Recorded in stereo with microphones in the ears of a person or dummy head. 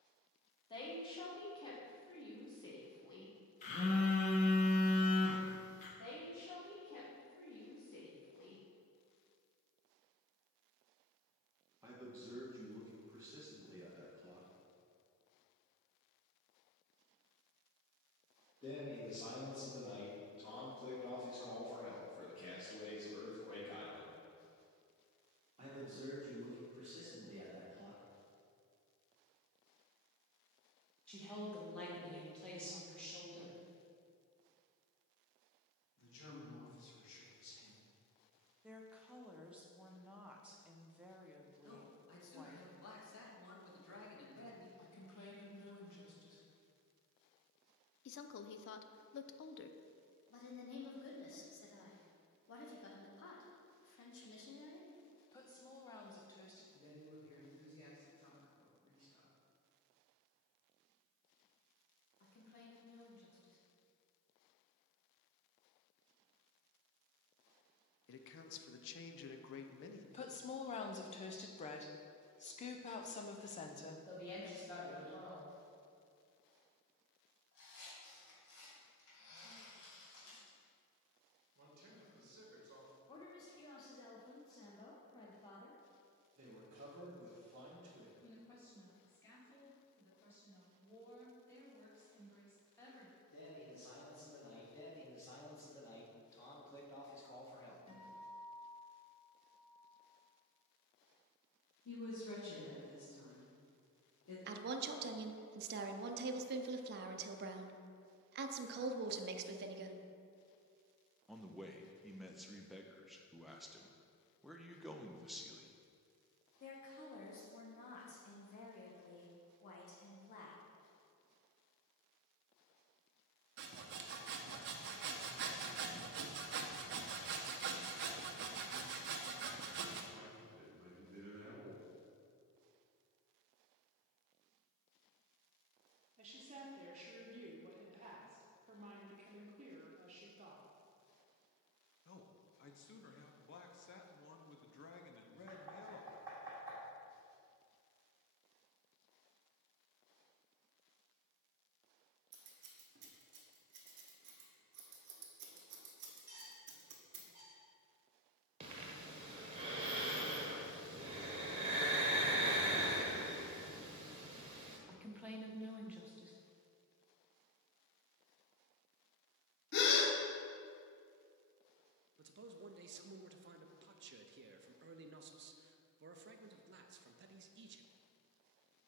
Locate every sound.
0.7 s a woman speaking: 25° left (ahead or behind), 1.3 m
3.6 s a phone buzzing: 40° left (ahead or behind), 1.3 m
6.0 s a woman speaking: 60° left (ahead or behind), 1.2 m
11.8 s a man speaking: 10° right (ahead or behind), 1.7 m
18.6 s a man speaking: 35° left (ahead or behind), 2 m
25.6 s a man speaking: 35° right (ahead or behind), 1.6 m
31.1 s a woman speaking: 10° left (ahead or behind), 1.8 m
36.0 s a man speaking: 70° left (ahead or behind), 2 m
38.6 s a woman speaking: 5° right (ahead or behind), 0.7 m
41.6 s a man speaking: 80° left, 1.6 m
44.8 s a woman speaking: 75° left (ahead or behind), 1.7 m
48.0 s a woman speaking: 65° left (ahead or behind), 0.5 m
50.3 s a woman speaking: 70° left (ahead or behind), 1.2 m
55.3 s a woman speaking: 25° left (ahead or behind), 0.8 m
56.7 s a man speaking: 30° left (ahead or behind), 1.2 m
62.2 s a woman speaking: 55° left (ahead or behind), 1.2 m
68.1 s a man speaking: 65° left (ahead or behind), 0.7 m
70.1 s a woman speaking: 35° left (ahead or behind), 0.6 m
74.0 s a woman speaking: 20° left (ahead or behind), 2.5 m
77.5 s a squeak: 80° left, 2.5 m
81.5 s a man speaking: 50° right (ahead or behind), 1.5 m
83.1 s a woman speaking: 25° left (ahead or behind), 0.9 m
86.4 s a man speaking: 40° right (ahead or behind), 1.4 m
88.2 s a woman speaking: 20° left (ahead or behind), 2 m
93.3 s a man speaking: 75° left (ahead or behind), 1.6 m
94.7 s a man speaking: 20° left (ahead or behind), 1.5 m
97.9 s a guitar: 35° left (ahead or behind), 2.5 m
101.8 s a woman speaking: 75° left (ahead or behind), 1.7 m
104.5 s a woman speaking: 60° right (ahead or behind), 0.6 m
111.3 s a man speaking: centre (ahead or behind), 0.5 m
116.6 s a woman speaking: 45° left (ahead or behind), 0.8 m
123.6 s sawing: 55° right (ahead or behind), 0.6 m
130.1 s a man speaking: 50° right (ahead or behind), 2 m
136.2 s a woman speaking: 35° right (ahead or behind), 0.8 m
142.1 s a man speaking: 55° left (ahead or behind), 0.7 m
145.5 s knocking: 15° right (ahead or behind), 1.9 m
152.3 s scissors: 50° right (ahead or behind), 1.2 m
156.3 s cutlery clinking: 10° right (ahead or behind), 1.9 m
158.6 s breathing: 25° right (ahead or behind), 1.1 m
164.9 s a woman speaking: 5° right (ahead or behind), 0.9 m
169.7 s a gasp: 60° left (ahead or behind), 0.9 m
172.2 s a man speaking: 50° right (ahead or behind), 0.5 m